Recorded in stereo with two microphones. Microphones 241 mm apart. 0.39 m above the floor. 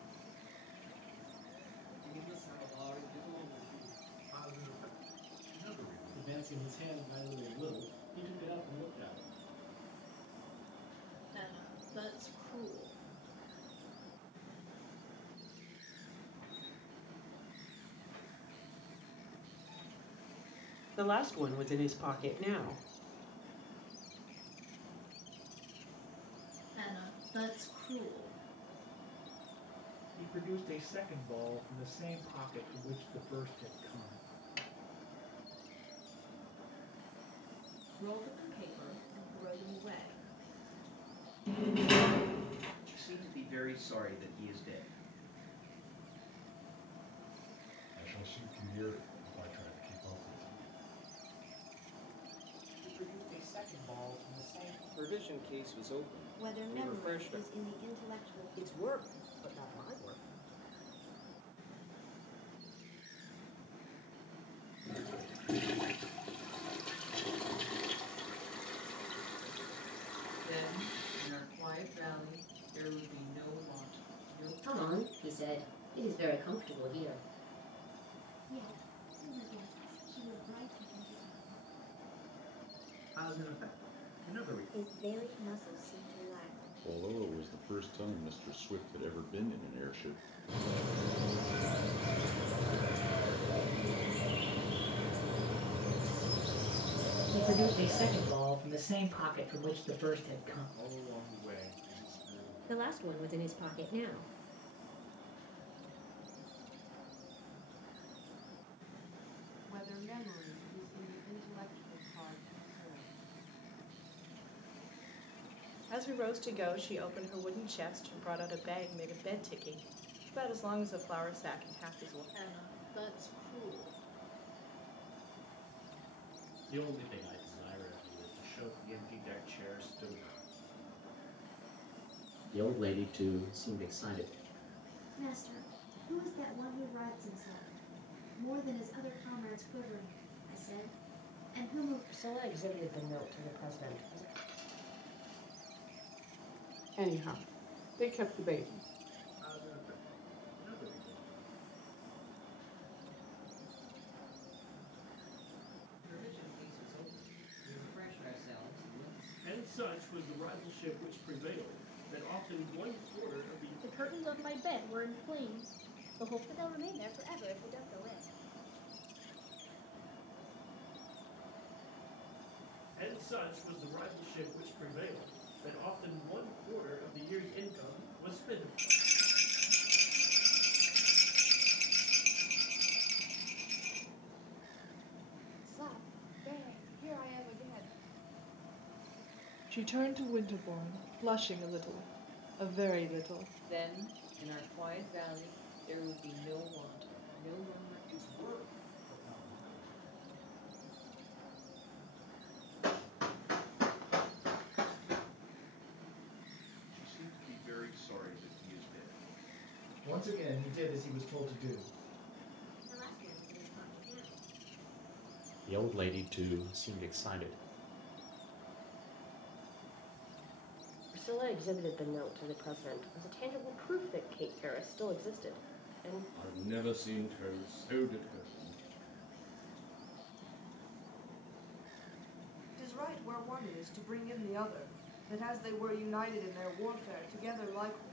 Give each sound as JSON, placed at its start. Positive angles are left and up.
{"t": 2.0, "sound": "a man speaking", "side_deg": -60, "distance_m": 4.0}
{"t": 4.3, "sound": "a man speaking", "side_deg": -65, "distance_m": 3.5}
{"t": 6.1, "sound": "a man speaking", "side_deg": -65, "distance_m": 3.0}
{"t": 11.3, "sound": "a woman speaking", "side_deg": -25, "distance_m": 1.7}
{"t": 16.4, "sound": "a squeak", "side_deg": -85, "distance_m": 4.0}
{"t": 21.0, "sound": "a woman speaking", "side_deg": -5, "distance_m": 1.5}
{"t": 26.8, "sound": "a woman speaking", "side_deg": -55, "distance_m": 2.5}
{"t": 30.2, "sound": "a man speaking", "side_deg": -75, "distance_m": 5.0}
{"t": 34.6, "sound": "a snare drum", "side_deg": 35, "distance_m": 1.0}
{"t": 38.0, "sound": "a woman speaking", "side_deg": -45, "distance_m": 3.5}
{"t": 41.5, "sound": "a sliding door", "side_deg": 5, "distance_m": 1.6}
{"t": 42.9, "sound": "a man speaking", "side_deg": -60, "distance_m": 3.0}
{"t": 48.0, "sound": "a man speaking", "side_deg": -45, "distance_m": 3.0}
{"t": 52.8, "sound": "a man speaking", "side_deg": -10, "distance_m": 2.0}
{"t": 54.9, "sound": "a man speaking", "side_deg": -25, "distance_m": 0.8}
{"t": 56.4, "sound": "a woman speaking", "side_deg": -25, "distance_m": 1.3}
{"t": 58.6, "sound": "a man speaking", "side_deg": 15, "distance_m": 0.8}
{"t": 64.8, "sound": "a toilet flushing", "side_deg": 5, "distance_m": 1.1}
{"t": 70.4, "sound": "a woman speaking", "side_deg": -65, "distance_m": 3.5}
{"t": 74.6, "sound": "a woman speaking", "side_deg": -70, "distance_m": 4.5}
{"t": 78.5, "sound": "a woman speaking", "side_deg": -65, "distance_m": 3.0}
{"t": 83.1, "sound": "a man speaking", "side_deg": -75, "distance_m": 3.0}
{"t": 84.7, "sound": "a woman speaking", "side_deg": 0, "distance_m": 1.1}
{"t": 86.8, "sound": "a man speaking", "side_deg": -25, "distance_m": 0.8}
{"t": 90.5, "sound": "a bird", "side_deg": -20, "distance_m": 1.2}
{"t": 97.3, "sound": "a man speaking", "side_deg": -75, "distance_m": 5.0}
{"t": 100.7, "sound": "a man speaking", "side_deg": -75, "distance_m": 4.5}
{"t": 102.7, "sound": "a woman speaking", "side_deg": -35, "distance_m": 1.0}
{"t": 109.7, "sound": "a woman speaking", "side_deg": -5, "distance_m": 2.0}
{"t": 115.9, "sound": "a woman speaking", "side_deg": -5, "distance_m": 1.2}
{"t": 122.3, "sound": "a woman speaking", "side_deg": 25, "distance_m": 1.0}
{"t": 126.7, "sound": "a man speaking", "side_deg": -50, "distance_m": 3.5}
{"t": 128.8, "sound": "a man speaking", "side_deg": -70, "distance_m": 4.0}
{"t": 132.5, "sound": "a man speaking", "side_deg": -75, "distance_m": 5.0}
{"t": 135.2, "sound": "a woman speaking", "side_deg": -80, "distance_m": 5.5}
{"t": 142.1, "sound": "a woman speaking", "side_deg": 15, "distance_m": 1.2}
{"t": 144.3, "sound": "a dropped coin", "side_deg": -90, "distance_m": 3.0}
{"t": 147.0, "sound": "a woman speaking", "side_deg": -5, "distance_m": 1.4}
{"t": 149.4, "sound": "a man speaking", "side_deg": -75, "distance_m": 4.5}
{"t": 156.0, "sound": "a man speaking", "side_deg": -65, "distance_m": 3.5}
{"t": 159.4, "sound": "a man speaking", "side_deg": -60, "distance_m": 3.5}
{"t": 163.8, "sound": "a woman speaking", "side_deg": -15, "distance_m": 1.1}
{"t": 166.5, "sound": "a woman speaking", "side_deg": 15, "distance_m": 1.0}
{"t": 173.0, "sound": "a man speaking", "side_deg": -75, "distance_m": 5.5}
{"t": 178.8, "sound": "a rattle", "side_deg": -30, "distance_m": 1.0}
{"t": 185.7, "sound": "a woman speaking", "side_deg": -15, "distance_m": 1.6}
{"t": 189.7, "sound": "a woman speaking", "side_deg": -25, "distance_m": 0.9}
{"t": 193.7, "sound": "a woman speaking", "side_deg": -30, "distance_m": 1.4}
{"t": 198.1, "sound": "a man speaking", "side_deg": -45, "distance_m": 3.0}
{"t": 202.8, "sound": "running footsteps", "side_deg": -75, "distance_m": 3.0}
{"t": 206.9, "sound": "a man speaking", "side_deg": -55, "distance_m": 2.5}
{"t": 210.0, "sound": "a man speaking", "side_deg": -60, "distance_m": 2.5}
{"t": 212.9, "sound": "a woman speaking", "side_deg": -65, "distance_m": 3.5}
{"t": 215.7, "sound": "a man speaking", "side_deg": -30, "distance_m": 1.2}
{"t": 221.1, "sound": "a woman speaking", "side_deg": 5, "distance_m": 1.3}
{"t": 226.3, "sound": "a man speaking", "side_deg": -55, "distance_m": 4.5}
{"t": 232.8, "sound": "a woman speaking", "side_deg": -5, "distance_m": 2.0}